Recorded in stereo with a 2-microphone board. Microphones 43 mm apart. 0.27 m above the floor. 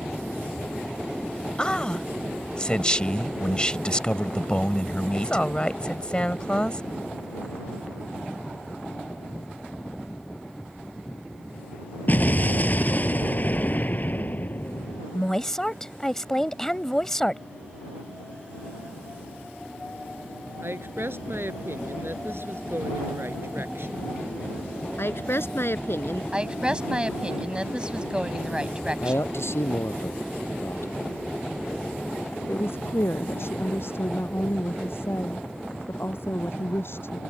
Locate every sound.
1.6 s a man speaking: 20° left (ahead or behind)
5.1 s a woman speaking: 25° left (ahead or behind)
12.1 s an explosion: 45° left (ahead or behind)
15.1 s a woman speaking: 10° left (ahead or behind)
20.6 s a woman speaking: 70° right (ahead or behind)
25.0 s a woman speaking: 70° left (ahead or behind)
26.3 s a woman speaking: 25° right (ahead or behind)
29.0 s a man speaking: 80° left
32.5 s a woman speaking: 65° left (ahead or behind)